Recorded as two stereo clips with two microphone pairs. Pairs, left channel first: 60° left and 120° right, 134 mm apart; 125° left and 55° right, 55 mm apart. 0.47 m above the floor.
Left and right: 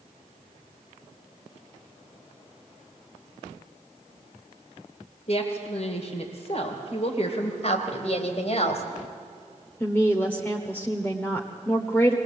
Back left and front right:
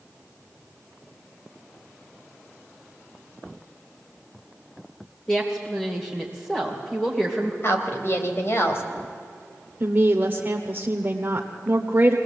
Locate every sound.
5.3 s a woman speaking: 55° left, 2.5 m
7.6 s a woman speaking: 90° left, 2.5 m
9.8 s a woman speaking: 10° right, 1.2 m